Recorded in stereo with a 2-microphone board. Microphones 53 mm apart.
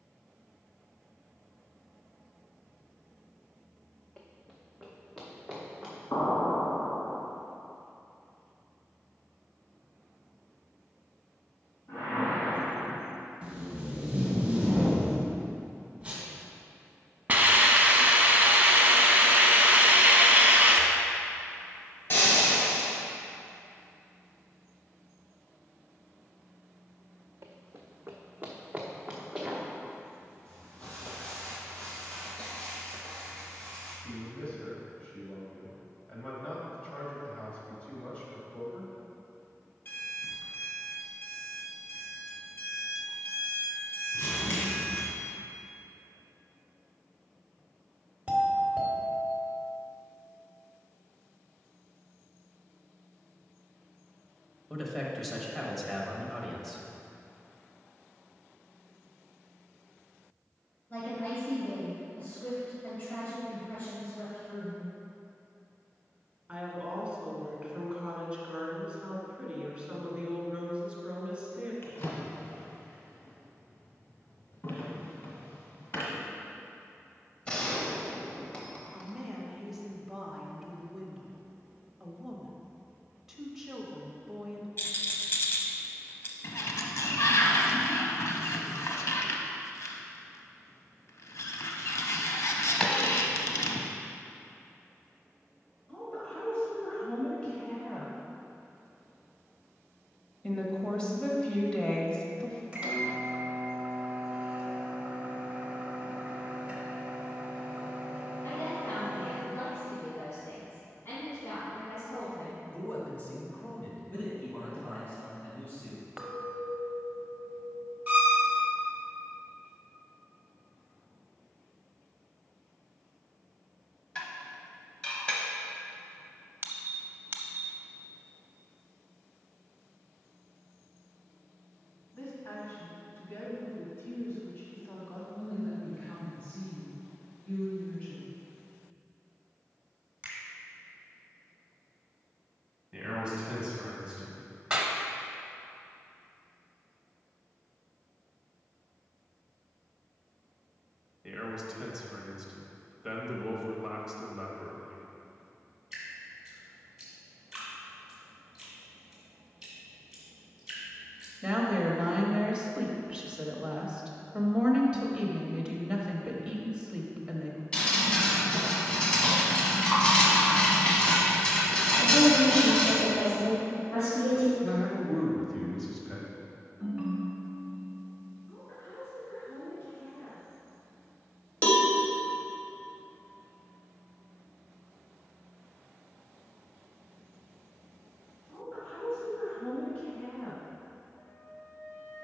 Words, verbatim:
He would miss her, she well knew, and might not the charge of the house be too much for Clover? What effect do such habits have on the audience? Like an icy wave, a swift and tragic impression swept through him. I have also learned from cottage gardens how pretty are some of the old roses grown as snails. A man hastened by under the window. A woman, two children, a boy and Oh, the Eyes of Her Home in Cab. In the course of a few days, the A young family man likes to do those things, and his doctor has told him the weapon seemed corroded. With it, he wanted to buy himself a new suit. This action, together with the tears which he saw God only let me come and see you. You and your children. The air was tense for an instant. The air was tense for an instant. Then the wolf relaxed elaborately. Now they are lying there asleep, she said at last. From morning till evening they do nothing but eat and sleep, and they... The celebration of such a festival must be a t- Can I have a word with you, Missus Peck? Oh, the Eyes of Her Home in Cab. Oh, the Eyes of Her Home in Cab.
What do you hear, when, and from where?
4.2 s running footsteps: 15° left (ahead or behind), 1.0 m; by 6.0 s 5° left (ahead or behind), 3 m
6.1 s an explosion: 75° left (ahead or behind), 1.2 m
11.9 s a whoosh: 60° left (ahead or behind), 1.9 m
13.4 s tape being pulled: 20° right (ahead or behind), 1.9 m
17.3 s a hiss: 35° right (ahead or behind), 0.6 m
22.1 s frying: 50° left (ahead or behind), 2 m
27.4 s running footsteps: 75° right (ahead or behind), 0.9 m; by 29.7 s 5° right (ahead or behind), 1.7 m
30.5 s crumpling: 25° left (ahead or behind), 1.8 m
34.0 s a man speaking: 25° left (ahead or behind), 1.8 m
39.9 s an alarm clock: 40° left (ahead or behind), 1.6 m
44.1 s crumpling: 60° left (ahead or behind), 2.5 m
48.3 s a doorbell: 25° right (ahead or behind), 1.4 m
54.7 s a man speaking: 5° left (ahead or behind), 1.0 m
60.9 s a woman speaking: 35° left (ahead or behind), 1.6 m
66.5 s a woman speaking: 20° right (ahead or behind), 1.3 m
71.8 s a drawer: 55° left (ahead or behind), 1.5 m
77.5 s a gunshot: 20° left (ahead or behind), 1.0 m
78.9 s a woman speaking: 5° right (ahead or behind), 1.1 m
84.8 s a rattle: 45° left (ahead or behind), 0.6 m
86.4 s a sliding door: 70° left (ahead or behind), 0.6 m
92.8 s a dropped coin: 20° left (ahead or behind), 0.8 m
95.9 s a woman speaking: 30° left (ahead or behind), 1.5 m
100.4 s a woman speaking: 20° left (ahead or behind), 1.1 m
102.7 s a microwave: 25° right (ahead or behind), 1.1 m
108.4 s a woman speaking: 50° left (ahead or behind), 2 m
112.7 s a man speaking: 40° left (ahead or behind), 1.4 m
114.1 s a man speaking: 35° left (ahead or behind), 2.0 m
116.2 s a clink: 10° right (ahead or behind), 0.6 m
118.1 s a violin: 25° right (ahead or behind), 1.5 m
124.2 s dishes clattering: 20° left (ahead or behind), 0.9 m
126.6 s a squeak: 45° right (ahead or behind), 0.5 m
132.1 s a woman speaking: 50° left (ahead or behind), 1.7 m
135.3 s a woman speaking: 30° left (ahead or behind), 1.8 m
140.2 s a finger snap: 30° right (ahead or behind), 1.6 m
142.9 s a man speaking: 20° right (ahead or behind), 1.8 m
144.7 s a clap: 20° right (ahead or behind), 1.0 m
151.2 s a man speaking: 10° right (ahead or behind), 1.0 m
155.9 s dripping: 5° right (ahead or behind), 2 m
161.4 s a woman speaking: 20° right (ahead or behind), 0.9 m
167.7 s dripping: 20° left (ahead or behind), 1.4 m
172.0 s a woman speaking: 55° left (ahead or behind), 2 m
174.6 s a man speaking: 5° left (ahead or behind), 1.2 m
176.8 s a ringtone: 25° right (ahead or behind), 1.3 m
178.5 s a woman speaking: 65° left (ahead or behind), 2.5 m
181.6 s a cowbell: 35° left (ahead or behind), 0.7 m
188.5 s a woman speaking: 30° left (ahead or behind), 1.8 m
191.2 s a flute: 60° left (ahead or behind), 0.6 m